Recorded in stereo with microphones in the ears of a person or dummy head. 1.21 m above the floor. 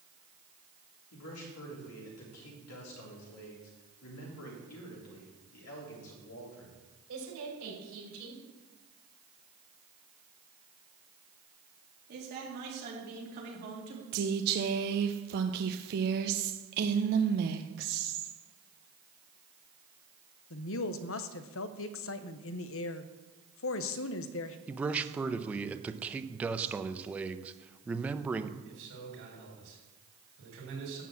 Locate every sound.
1.1 s a man speaking: 80° left, 3.5 m
7.1 s a woman speaking: 90° right, 5.5 m
12.1 s a man speaking: 50° right (ahead or behind), 3 m
14.1 s a woman speaking: 55° right (ahead or behind), 0.7 m
20.5 s a woman speaking: 65° left (ahead or behind), 0.7 m
24.7 s a man speaking: 5° right (ahead or behind), 0.7 m
28.6 s a man speaking: 75° right (ahead or behind), 6 m